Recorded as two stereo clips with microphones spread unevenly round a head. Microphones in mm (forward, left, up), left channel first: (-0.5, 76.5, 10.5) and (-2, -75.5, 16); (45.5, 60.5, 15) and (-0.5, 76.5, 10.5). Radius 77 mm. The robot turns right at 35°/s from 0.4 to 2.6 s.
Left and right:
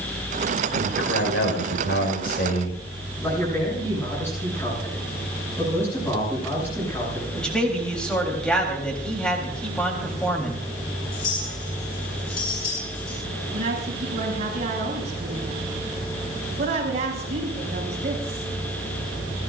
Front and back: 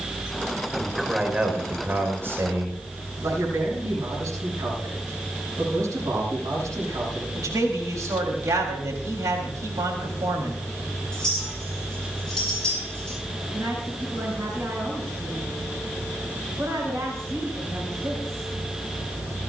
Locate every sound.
0.7 s a man speaking: 70° left, 5 m; by 2.8 s 135° left, 5 m
3.2 s a man speaking: 165° left, 8 m
7.3 s a man speaking: 175° left, 4 m
11.1 s a clink: 55° left, 9 m
13.5 s a woman speaking: 140° right, 7.5 m